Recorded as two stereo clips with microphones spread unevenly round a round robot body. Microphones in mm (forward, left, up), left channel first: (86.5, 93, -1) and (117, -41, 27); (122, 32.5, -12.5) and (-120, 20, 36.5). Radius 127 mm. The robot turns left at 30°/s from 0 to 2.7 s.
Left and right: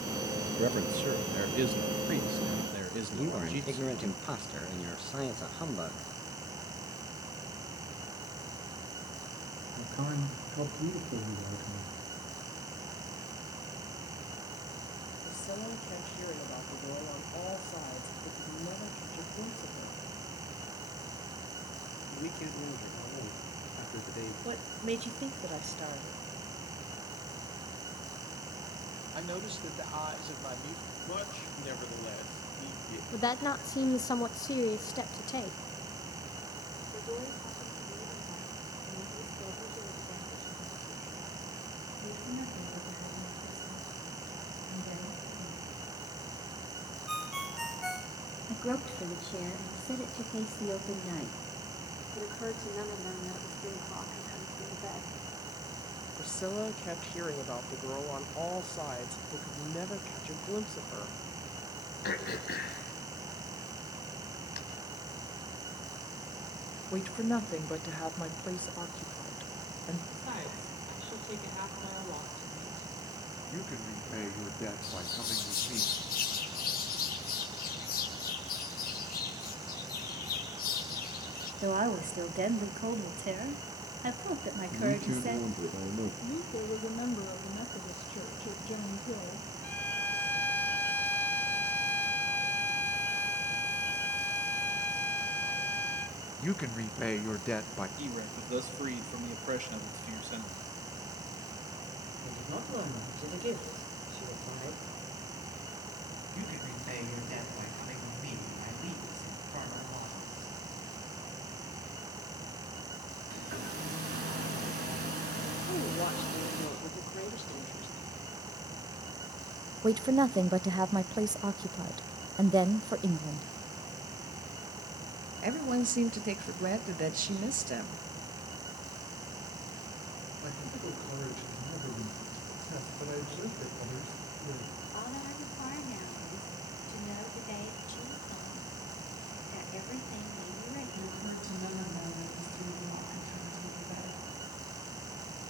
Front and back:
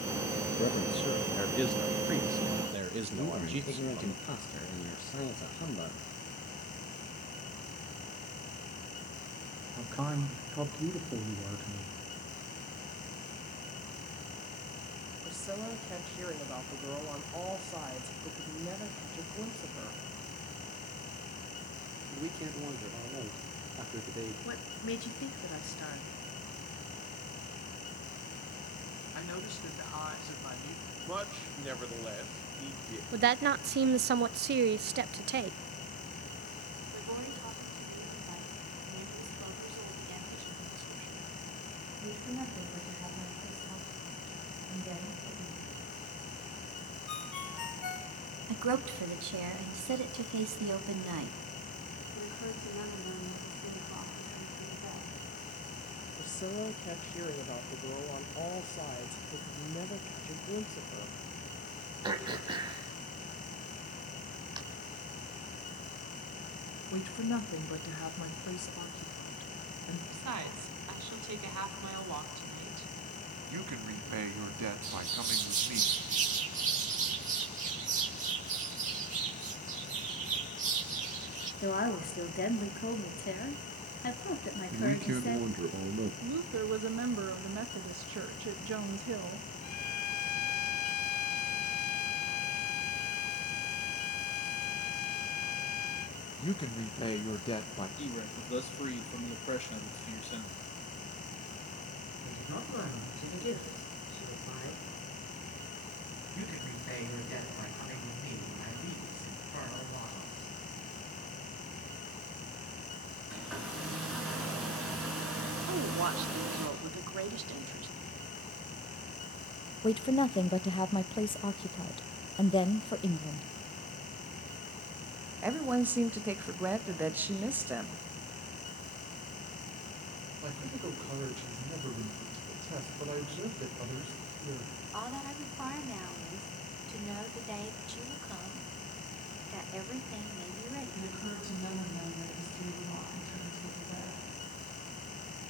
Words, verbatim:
Reverend sir, there is no prince, and there is no You are an ignorant impostor, and your science a humbug. How kind, how beautiful you are to me. The sailor kept hearing about the girl on all sides, but could never catch a glimpse of her. We can't wonder how old after the day. What made you think that I started? I noticed that the eyes of my youth, much nevertheless. Would that not seem a somewhat serious step to take? I groped for a chair and set it to face the open night. It occurred to none of them that it was three o'clock and time to go to bed. Priscilla kept hearing about the girl on all sides, but could never catch a glimpse of her. Wait for nothing but to have my place occupied. And besides, I shall take a half mile walk tonight. You can repay your debt by coming with me. Though I was still deadly cold with terror, I felt that my courage was set. Luther was a member of the Methodist Church at Jones Hill. You can repay your debt by Erech was thus freed from the oppression of its few sons. I did not learn to the gift, she replied. You can repay your debt by coming with me when I leave this infernal laws. We watched the world with the greatest interest. Wait for nothing but to have my place occupied, and then for England. Everyone seemed to take for granted that she missed him. My physical courage has never been put to the test, but I observed that others did. All that I require now is to know the day that you will come, that everything may be ready. It occurred to none of them that it was three o'clock and time to go to bed.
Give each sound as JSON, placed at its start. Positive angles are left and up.
{"t": 0.6, "sound": "a man speaking", "azimuth_deg": -45, "distance_m": 0.7}
{"t": 3.1, "sound": "a man speaking", "azimuth_deg": 20, "distance_m": 1.0}
{"t": 9.8, "sound": "a man speaking", "azimuth_deg": -85, "distance_m": 1.4}
{"t": 15.2, "sound": "a woman speaking", "azimuth_deg": 90, "distance_m": 1.9}
{"t": 22.1, "sound": "a man speaking", "azimuth_deg": 105, "distance_m": 2.0}
{"t": 24.4, "sound": "a woman speaking", "azimuth_deg": -30, "distance_m": 1.1}
{"t": 29.1, "sound": "a man speaking", "azimuth_deg": -25, "distance_m": 1.5}
{"t": 31.0, "sound": "a man speaking", "azimuth_deg": 95, "distance_m": 1.5}
{"t": 33.1, "sound": "a woman speaking", "azimuth_deg": 135, "distance_m": 0.5}
{"t": 36.9, "sound": "a woman speaking", "azimuth_deg": -160, "distance_m": 3.0}
{"t": 42.0, "sound": "a woman speaking", "azimuth_deg": -85, "distance_m": 8.0}
{"t": 47.1, "sound": "a ringtone", "azimuth_deg": 10, "distance_m": 1.8}
{"t": 48.5, "sound": "a woman speaking", "azimuth_deg": -170, "distance_m": 1.8}
{"t": 52.1, "sound": "a woman speaking", "azimuth_deg": 15, "distance_m": 2.5}
{"t": 56.2, "sound": "a woman speaking", "azimuth_deg": 30, "distance_m": 1.1}
{"t": 62.0, "sound": "throat clearing", "azimuth_deg": 110, "distance_m": 2.5}
{"t": 66.9, "sound": "a woman speaking", "azimuth_deg": 25, "distance_m": 1.3}
{"t": 70.1, "sound": "a woman speaking", "azimuth_deg": -145, "distance_m": 2.5}
{"t": 73.5, "sound": "a man speaking", "azimuth_deg": 180, "distance_m": 1.8}
{"t": 74.8, "sound": "a bird", "azimuth_deg": 120, "distance_m": 4.0}
{"t": 81.6, "sound": "a woman speaking", "azimuth_deg": -50, "distance_m": 1.6}
{"t": 84.7, "sound": "a man speaking", "azimuth_deg": -125, "distance_m": 0.9}
{"t": 86.2, "sound": "a woman speaking", "azimuth_deg": 145, "distance_m": 0.9}
{"t": 89.6, "sound": "a violin", "azimuth_deg": 20, "distance_m": 0.7}
{"t": 96.4, "sound": "a man speaking", "azimuth_deg": 40, "distance_m": 0.8}
{"t": 98.0, "sound": "a man speaking", "azimuth_deg": -50, "distance_m": 1.5}
{"t": 102.2, "sound": "a woman speaking", "azimuth_deg": -40, "distance_m": 3.5}
{"t": 106.3, "sound": "a man speaking", "azimuth_deg": -50, "distance_m": 7.0}
{"t": 113.3, "sound": "a hair dryer", "azimuth_deg": -90, "distance_m": 5.0}
{"t": 115.7, "sound": "a woman speaking", "azimuth_deg": 150, "distance_m": 2.5}
{"t": 119.8, "sound": "a woman speaking", "azimuth_deg": -15, "distance_m": 0.6}
{"t": 125.4, "sound": "a woman speaking", "azimuth_deg": -85, "distance_m": 1.1}
{"t": 130.4, "sound": "a man speaking", "azimuth_deg": -110, "distance_m": 4.0}
{"t": 134.9, "sound": "a woman speaking", "azimuth_deg": 90, "distance_m": 3.0}
{"t": 140.9, "sound": "a woman speaking", "azimuth_deg": -60, "distance_m": 8.0}